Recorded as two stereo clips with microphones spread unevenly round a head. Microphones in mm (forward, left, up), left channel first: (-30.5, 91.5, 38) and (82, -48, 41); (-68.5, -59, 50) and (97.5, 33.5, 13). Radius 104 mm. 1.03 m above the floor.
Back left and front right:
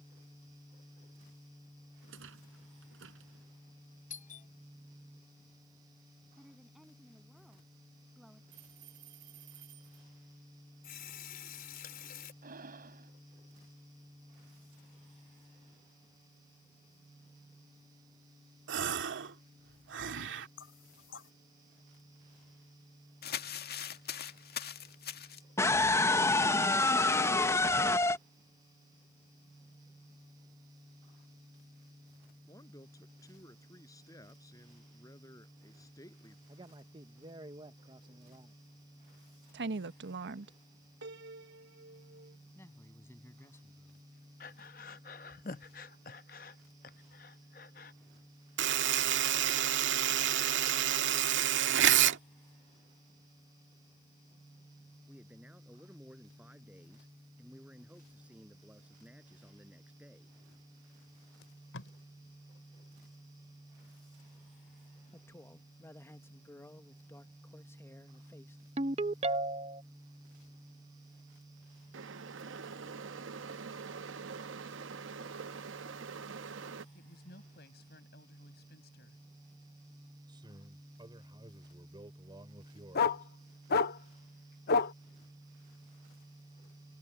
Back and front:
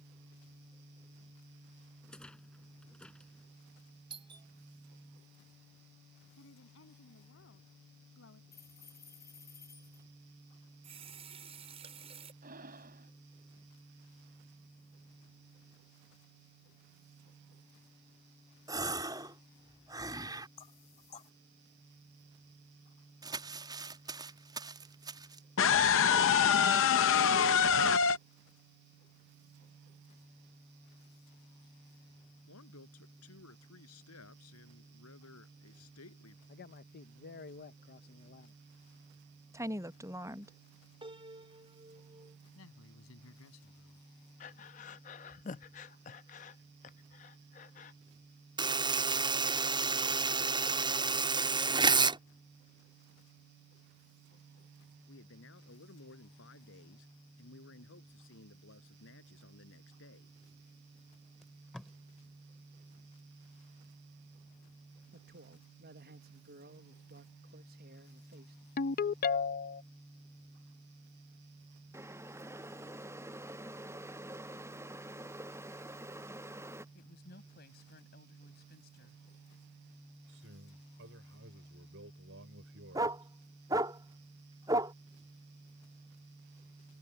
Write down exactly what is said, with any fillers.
Bill took two or three steps in rather a stately... I got my feet very wet crossing the line. Tiny looked alarmed. Natalie was in her dressing room. We had been out a little more than five days, and we were in hopes of seeing the bluffs of Natchez on the next day. A tall, rather handsome girl with dark, coarse hair and a face. It was no place for an elderly spinster. Soon, other houses were built along with yours.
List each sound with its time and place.
2.0 s a rattle: 65° right
4.1 s a doorbell: 90° left
6.4 s a woman speaking: 140° right
8.5 s a bell: 80° right
10.8 s a running tap: 90° left
12.4 s breathing: 15° right
18.7 s a gasp: 45° right
20.6 s knocking: 150° left
23.2 s crumpling: 100° left
25.6 s a scream: 155° right
32.5 s a man speaking: 155° right
36.5 s a man speaking: 115° right
39.5 s a woman speaking: 40° right
41.0 s a piano: 35° right
42.5 s a man speaking: 155° right
44.4 s breathing: 170° left
48.6 s a buzzer: 40° right
55.1 s a man speaking: 135° right
61.4 s tape being pulled: 120° left
65.1 s a man speaking: 55° left
68.8 s a ringtone: 110° right
71.9 s boiling: 50° right
77.0 s a woman speaking: 170° left
80.3 s a man speaking: 15° left
83.0 s a dog barking: 105° left